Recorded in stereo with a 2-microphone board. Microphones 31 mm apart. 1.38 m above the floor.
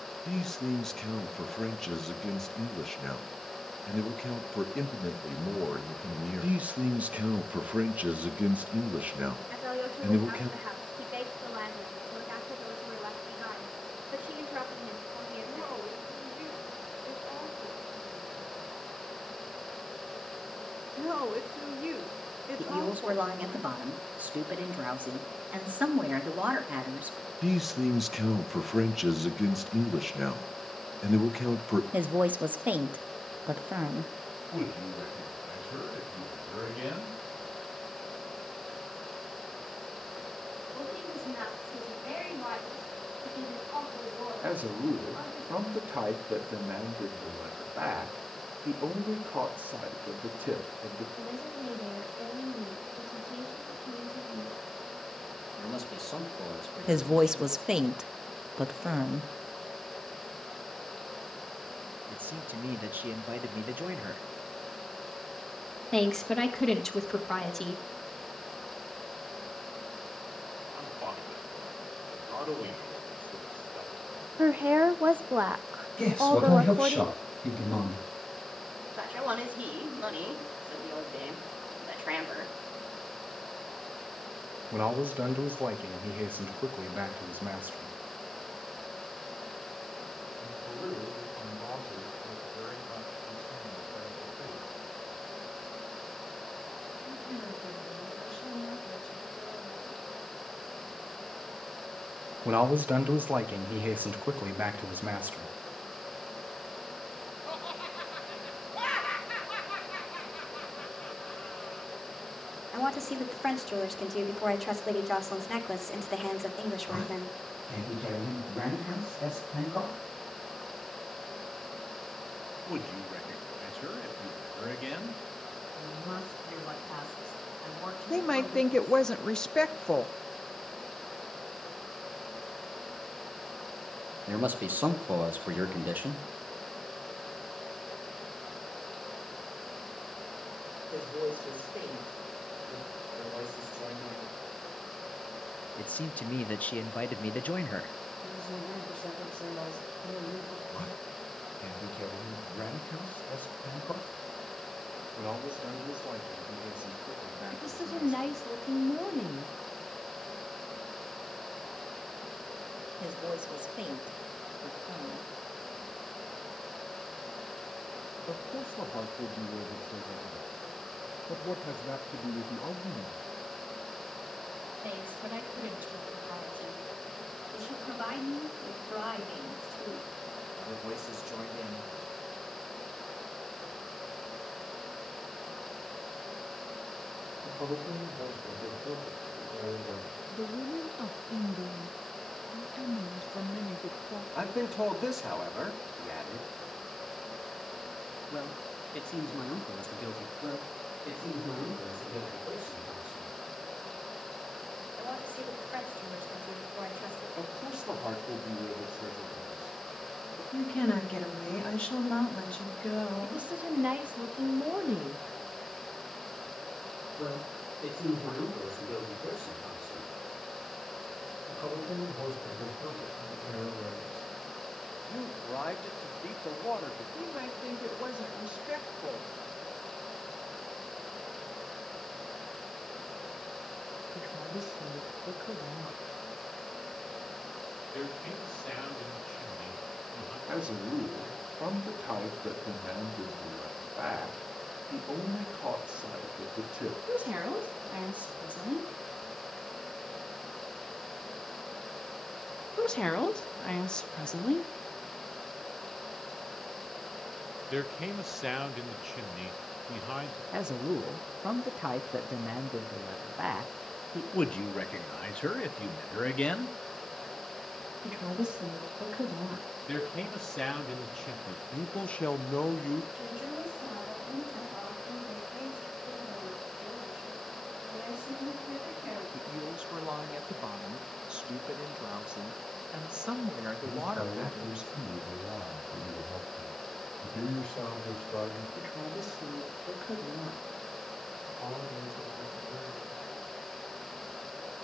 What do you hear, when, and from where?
0.2 s a man speaking: 10° left (ahead or behind), 1.1 m
6.4 s a man speaking: 55° right (ahead or behind), 1.1 m
9.5 s a woman speaking: 65° right (ahead or behind), 2 m
15.4 s a woman speaking: 35° right (ahead or behind), 4 m
21.0 s a woman speaking: 30° right (ahead or behind), 1.6 m
22.6 s a woman speaking: 55° right (ahead or behind), 1.7 m
27.4 s a man speaking: 5° right (ahead or behind), 1.1 m
31.9 s a woman speaking: 60° right (ahead or behind), 0.8 m
34.5 s a man speaking: 25° right (ahead or behind), 8 m
40.7 s a woman speaking: 10° right (ahead or behind), 7.5 m
44.4 s a man speaking: 70° right (ahead or behind), 2 m
51.1 s a woman speaking: centre (ahead or behind), 8 m
55.6 s a man speaking: 5° left (ahead or behind), 2.5 m
56.9 s a woman speaking: 15° right (ahead or behind), 0.6 m
62.1 s a man speaking: 80° right, 1.0 m
65.9 s a woman speaking: 15° left (ahead or behind), 1.4 m
70.7 s a man speaking: 80° right, 2.5 m
74.4 s a woman speaking: 70° right (ahead or behind), 0.6 m
76.0 s a man speaking: 30° left (ahead or behind), 9.5 m
79.0 s a man speaking: 55° right (ahead or behind), 3 m
84.7 s a man speaking: 85° right, 1.4 m
90.4 s a man speaking: 25° left (ahead or behind), 4.5 m
97.0 s a woman speaking: 15° left (ahead or behind), 8 m
102.5 s a man speaking: 65° right (ahead or behind), 1.2 m
107.5 s laughter: 20° left (ahead or behind), 0.7 m
112.7 s a woman speaking: 5° left (ahead or behind), 1.8 m
116.9 s a man speaking: 5° right (ahead or behind), 6.5 m
122.7 s a man speaking: 5° left (ahead or behind), 1.5 m
125.8 s a woman speaking: 25° left (ahead or behind), 9 m
128.1 s a woman speaking: 20° left (ahead or behind), 0.6 m
134.3 s a man speaking: 75° right (ahead or behind), 1.4 m
140.9 s a woman speaking: 60° right (ahead or behind), 5.5 m
143.1 s a man speaking: 15° right (ahead or behind), 8 m
145.8 s a man speaking: 50° left (ahead or behind), 0.6 m
148.2 s a woman speaking: 35° left (ahead or behind), 6.5 m
150.7 s a man speaking: 70° left (ahead or behind), 1.4 m
155.2 s a man speaking: 40° right (ahead or behind), 2 m
157.5 s a woman speaking: centre (ahead or behind), 1.2 m
163.0 s a woman speaking: 40° right (ahead or behind), 1.5 m
168.3 s a man speaking: 75° left (ahead or behind), 0.9 m
174.8 s a woman speaking: 75° right (ahead or behind), 2.5 m
177.5 s a woman speaking: centre (ahead or behind), 7.5 m
180.6 s a man speaking: 15° right (ahead or behind), 1.7 m
187.4 s a man speaking: 75° right (ahead or behind), 4 m
190.3 s a woman speaking: centre (ahead or behind), 0.6 m
194.3 s a man speaking: centre (ahead or behind), 1.5 m
198.3 s a man speaking: 30° left (ahead or behind), 1.2 m
200.4 s a man speaking: 10° right (ahead or behind), 4.5 m
205.0 s a woman speaking: 80° right, 5 m
207.4 s a man speaking: 30° right (ahead or behind), 2.5 m
210.5 s a woman speaking: 35° left (ahead or behind), 2.5 m
213.2 s a woman speaking: 50° right (ahead or behind), 1.3 m
217.2 s a man speaking: 5° left (ahead or behind), 6 m
221.5 s a man speaking: 5° right (ahead or behind), 5.5 m
225.0 s a man speaking: 30° left (ahead or behind), 1.3 m
227.2 s a woman speaking: 40° right (ahead or behind), 2.5 m
234.2 s a woman speaking: 15° right (ahead or behind), 1.4 m
237.9 s a man speaking: 15° left (ahead or behind), 7 m
240.5 s a man speaking: 35° right (ahead or behind), 2.5 m
247.1 s a woman speaking: 55° right (ahead or behind), 2.0 m
252.8 s a woman speaking: 25° left (ahead or behind), 0.9 m
257.7 s a man speaking: 10° right (ahead or behind), 0.7 m
260.5 s a man speaking: 25° right (ahead or behind), 0.6 m
264.3 s a man speaking: 30° left (ahead or behind), 0.8 m
268.0 s a woman speaking: 30° right (ahead or behind), 3 m
269.9 s a man speaking: 25° left (ahead or behind), 1.3 m
271.5 s a man speaking: 35° left (ahead or behind), 0.8 m
273.1 s a woman speaking: 25° right (ahead or behind), 6 m
279.3 s a woman speaking: 30° right (ahead or behind), 0.9 m
283.8 s a man speaking: 20° left (ahead or behind), 7 m
288.8 s a woman speaking: 10° right (ahead or behind), 2.5 m
291.6 s a man speaking: 10° right (ahead or behind), 6 m